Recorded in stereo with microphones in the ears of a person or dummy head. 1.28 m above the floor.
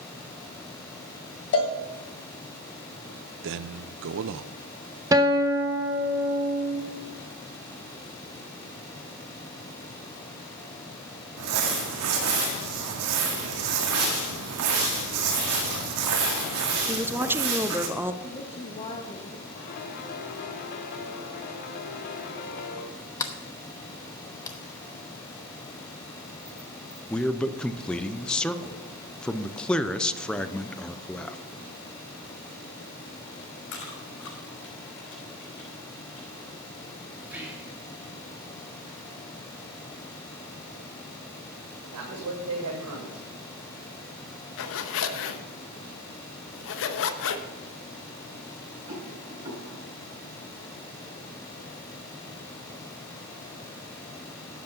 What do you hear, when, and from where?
1.5 s a cowbell: 50° left (ahead or behind), 1.5 m
3.4 s a man speaking: 60° right (ahead or behind), 0.6 m
5.1 s a guitar: 15° right (ahead or behind), 1.2 m
11.4 s crumpling: 75° right (ahead or behind), 2.0 m
16.9 s a woman speaking: 10° right (ahead or behind), 0.5 m
18.2 s a woman speaking: 35° left (ahead or behind), 1.4 m
19.6 s a piano: 45° left (ahead or behind), 1.4 m
23.2 s a sliding door: 15° left (ahead or behind), 0.9 m
27.1 s a man speaking: 5° left (ahead or behind), 0.6 m
33.7 s chewing: 65° left (ahead or behind), 6 m
37.2 s whispering: 5° right (ahead or behind), 3 m
41.9 s a man speaking: 75° right (ahead or behind), 6 m
44.6 s a zipper: 70° left (ahead or behind), 1.0 m
48.9 s a rattle: 20° right (ahead or behind), 7 m